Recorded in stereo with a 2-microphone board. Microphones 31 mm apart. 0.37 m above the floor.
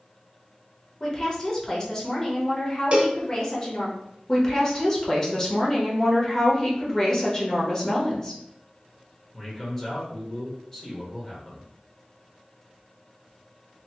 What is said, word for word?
We passed his place this morning and wondered how he could raise such enormous We passed his place this morning and wondered how he could raise such enormous melons. When he comes out, we will see what will happen.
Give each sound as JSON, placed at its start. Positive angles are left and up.
{"t": 1.0, "sound": "a woman speaking", "side_deg": 25, "distance_m": 0.8}
{"t": 2.9, "sound": "a cowbell", "side_deg": -40, "distance_m": 0.7}
{"t": 4.3, "sound": "a woman speaking", "side_deg": 25, "distance_m": 0.8}
{"t": 9.3, "sound": "a man speaking", "side_deg": 20, "distance_m": 1.0}